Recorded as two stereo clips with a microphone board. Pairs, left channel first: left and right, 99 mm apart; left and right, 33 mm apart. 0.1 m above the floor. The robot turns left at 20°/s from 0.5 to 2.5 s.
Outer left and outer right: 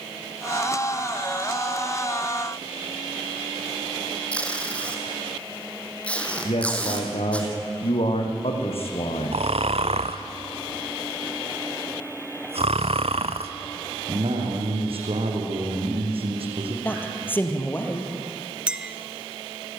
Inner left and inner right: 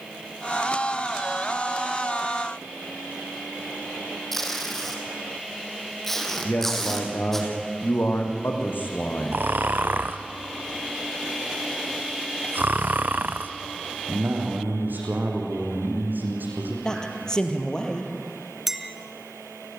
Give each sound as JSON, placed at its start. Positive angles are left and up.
{"t": 4.3, "sound": "tape being pulled", "side_deg": 10, "distance_m": 4.0}
{"t": 6.4, "sound": "a man speaking", "side_deg": 75, "distance_m": 5.5}
{"t": 9.3, "sound": "snoring", "side_deg": -85, "distance_m": 1.4}
{"t": 14.1, "sound": "a man speaking", "side_deg": -70, "distance_m": 7.0}
{"t": 16.8, "sound": "a man speaking", "side_deg": 20, "distance_m": 3.0}
{"t": 18.7, "sound": "a clink", "side_deg": -10, "distance_m": 1.3}